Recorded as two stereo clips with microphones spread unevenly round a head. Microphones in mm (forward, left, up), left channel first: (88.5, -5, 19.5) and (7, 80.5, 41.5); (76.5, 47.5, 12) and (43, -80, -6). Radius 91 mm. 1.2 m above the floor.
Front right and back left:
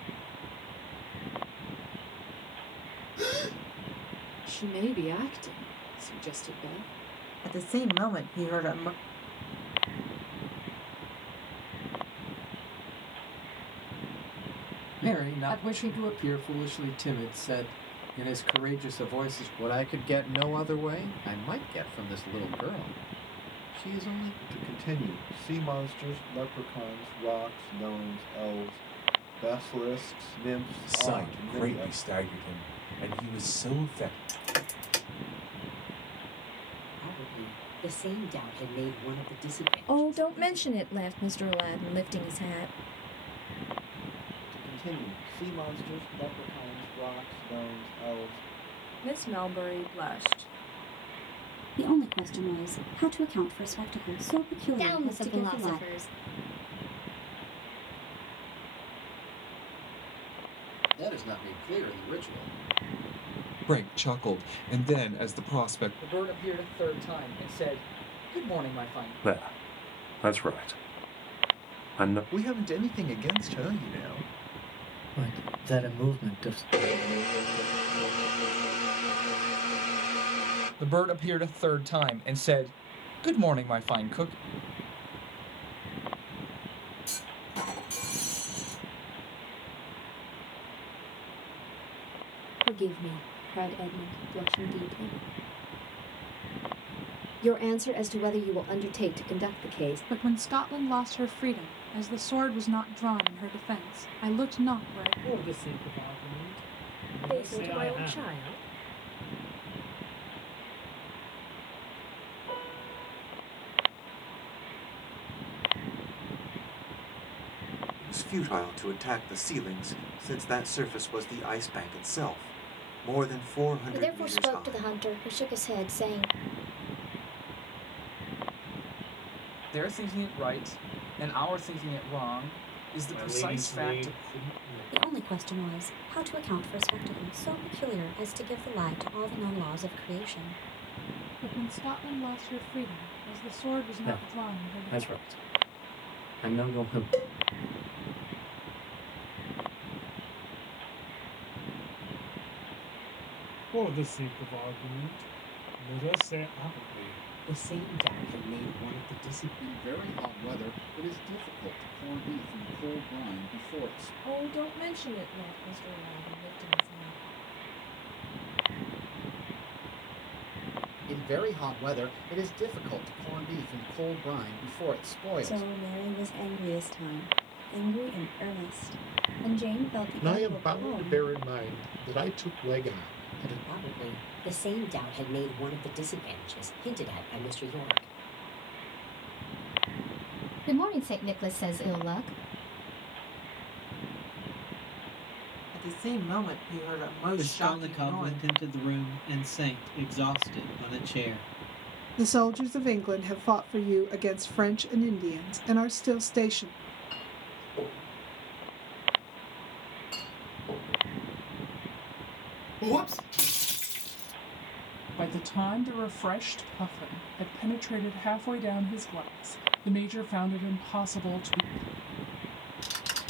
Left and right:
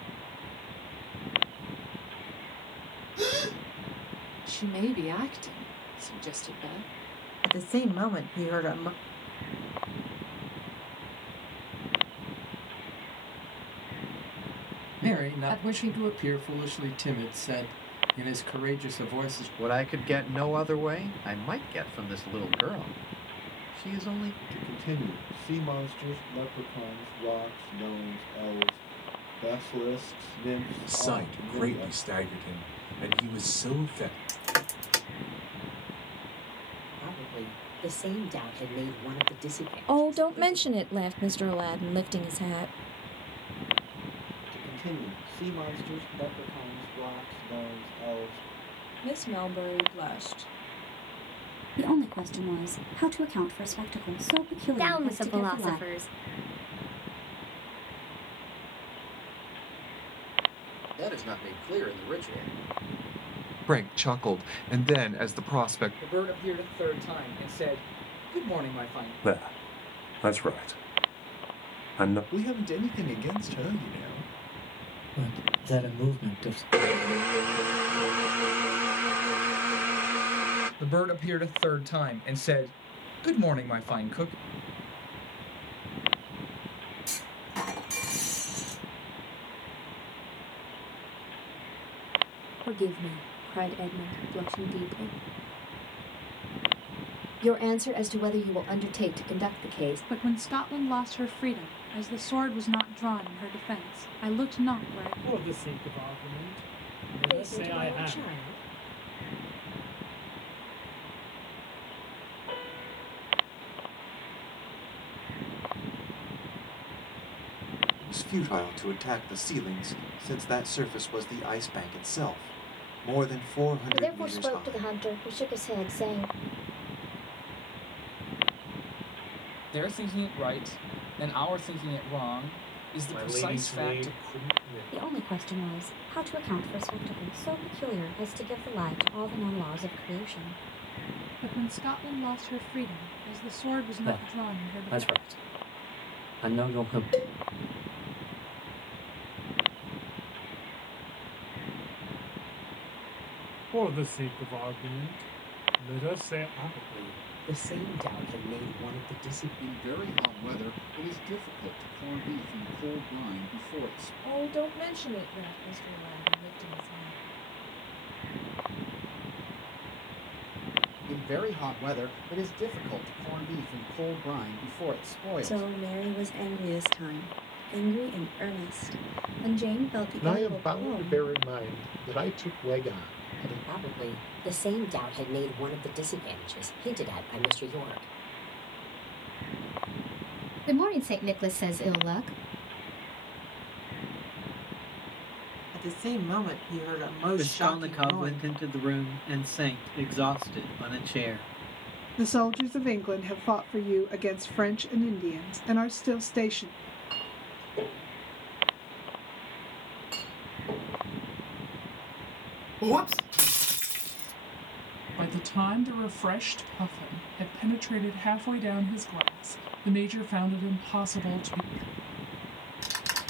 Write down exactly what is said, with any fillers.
She may be acting, suggested Beth. At the same moment, he heard a... Mu Mary, not wishing to appear foolishly timid, said in as courageous a voice as... What I could get no other way, I might get from this little girl. She is only... To continue, sea monsters, leprechauns, rocks, gnomes, elves, basilisks, nymphs... The sight greatly staggered him, and he was so affected. Probably the same doubt had made one of the disadvantages... Oh, don't mention it, laughed Mister Aladdin, lifting his hat. Continue. Sea monsters, leprechauns, rocks, gnomes, elves. Miss Melbury blushed. The only question was how to account for a spectacle so peculiar. Down with the philosophers. That is not made clear in the ritual. Frank chuckled, and then, as the prospect... The bird appeared a third time and said, "Good morning, my fine." There. That's right. And no we haven't anything against her, you know. But that a movement of... The bird appeared a third time and said, "Good morning, my fine cook." "Forgive me," cried Edmund, blushing deeply. "Your answer as to whether you will undertake to conduct the case..." But when Scotland lost her freedom, as the sword was not drawn in her defense, I looked not where I... For the sake of argument, listen to my own child. It was futile to attack the ceilings, since that surface was the ice bank itself, more than four hundred meters high. He therefore spoke to the hunter, who shook his head, saying, "Their thinking it right, and our thinking it wrong, is the My precise fact of..." The only question was how to account for a spectacle so peculiar as to give the lie to all the known laws of creation. But when Scotland lost her freedom, as the sword was not no, drawn in her defense... That's right. I know you'll help. For the sake of argument, let us say outwardly, the same doubt had made one of the discipline. In very hot weather, it is difficult to pour beef in cold brine before it's... Oh, don't mention it, laughed Mister Aladdin, lifting his hand. In very hot weather, it is difficult to pour beef in cold brine before it spoils. So Mary was angry this time, angry in earnest, and Jane felt the... And I am bound to bear in mind that I took leg on. Probably the same doubt had made one of the disadvantages hinted at by Mister York. "Good morning, Saint Nicholas," says Ill Luck. At the same moment, he heard a most shocking noise. went into the room and sank, exhausted, on a chair. "The soldiers of England have fought for you against French and Indians, and are still stationed." Whoops! By the time the refreshed Puffin had penetrated halfway down his glass, the Major found it impossible to...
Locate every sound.
3.2 s a gasp: 80° right, 1.3 m
4.5 s a woman speaking: 50° right, 1.9 m
7.5 s a woman speaking: straight ahead, 0.7 m
15.0 s a man speaking: 90° right, 1.4 m
19.6 s a man speaking: 30° right, 1.0 m
24.4 s a man speaking: 40° left, 1.1 m
30.9 s a man speaking: 55° right, 2 m
34.3 s crushing: 35° right, 1.4 m
37.0 s a woman speaking: 40° right, 2 m
39.9 s a woman speaking: 55° right, 0.5 m
44.4 s a man speaking: 75° right, 1.2 m
49.0 s a woman speaking: 30° left, 1.0 m
51.8 s a woman speaking: 75° right, 2.5 m
54.8 s a woman speaking: 30° right, 1.0 m
61.0 s a man speaking: 35° right, 3 m
63.7 s a woman speaking: 25° right, 0.7 m
66.0 s a man speaking: 65° right, 1.6 m
69.2 s a man speaking: 5° left, 0.7 m
72.3 s a man speaking: 50° left, 0.8 m
75.2 s a man speaking: 30° left, 1.3 m
76.7 s a blender: 30° right, 1.3 m
80.8 s a man speaking: 90° left, 0.6 m
87.1 s a clunk: 20° right, 1.9 m
92.7 s a woman speaking: 35° right, 1.3 m
97.4 s a woman speaking: 50° right, 1.9 m
100.1 s a woman speaking: 175° left, 0.6 m
105.2 s a woman speaking: 65° right, 1.0 m
107.3 s a woman speaking: 50° left, 0.8 m
112.5 s a piano: 55° right, 3 m
118.0 s a man speaking: 15° left, 1.2 m
123.9 s a woman speaking: 165° left, 0.7 m
129.7 s a man speaking: 15° left, 1.0 m
133.1 s a man speaking: 40° right, 2.5 m
134.9 s a woman speaking: straight behind, 0.7 m
141.4 s a woman speaking: 95° right, 1.1 m
144.1 s a man speaking: 55° right, 1.0 m
147.1 s a cowbell: 25° left, 1.4 m
153.7 s a woman speaking: 30° right, 0.9 m
156.6 s a woman speaking: 45° right, 3 m
159.6 s a man speaking: 85° right, 1.6 m
164.2 s a woman speaking: 55° right, 2 m
171.1 s a man speaking: 170° right, 0.7 m
175.4 s a woman speaking: 45° right, 2.5 m
180.2 s a man speaking: 165° left, 0.6 m
183.7 s a woman speaking: 55° right, 1.8 m
190.7 s a woman speaking: 100° right, 1.0 m
195.7 s a woman speaking: 70° right, 2 m
197.4 s a man speaking: 25° right, 1.5 m
202.2 s a woman speaking: 165° left, 0.5 m
206.8 s a clink: 55° right, 2 m
212.8 s breaking glass: 25° right, 1.1 m
215.2 s a woman speaking: 90° right, 1.3 m
221.7 s ticking: 35° right, 1.5 m